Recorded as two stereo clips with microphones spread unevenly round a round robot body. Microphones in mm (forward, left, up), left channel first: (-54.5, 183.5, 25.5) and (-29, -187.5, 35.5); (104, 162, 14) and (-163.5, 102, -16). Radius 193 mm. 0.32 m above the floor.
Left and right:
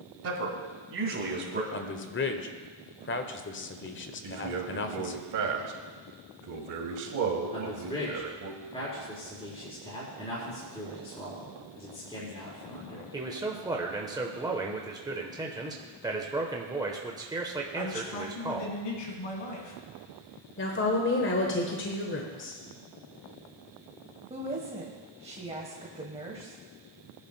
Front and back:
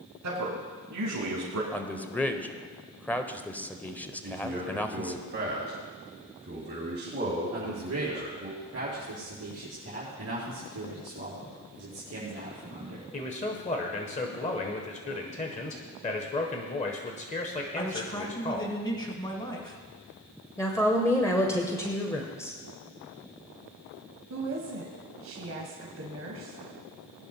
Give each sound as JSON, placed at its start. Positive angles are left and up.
{"t": 0.2, "sound": "a man speaking", "azimuth_deg": -135, "distance_m": 3.5}
{"t": 1.7, "sound": "a man speaking", "azimuth_deg": 105, "distance_m": 1.0}
{"t": 4.2, "sound": "a man speaking", "azimuth_deg": -115, "distance_m": 2.5}
{"t": 7.5, "sound": "a man speaking", "azimuth_deg": 170, "distance_m": 5.0}
{"t": 13.1, "sound": "a man speaking", "azimuth_deg": -20, "distance_m": 1.0}
{"t": 17.8, "sound": "a man speaking", "azimuth_deg": 90, "distance_m": 3.0}
{"t": 20.6, "sound": "a woman speaking", "azimuth_deg": 95, "distance_m": 1.2}
{"t": 24.3, "sound": "a woman speaking", "azimuth_deg": -160, "distance_m": 1.4}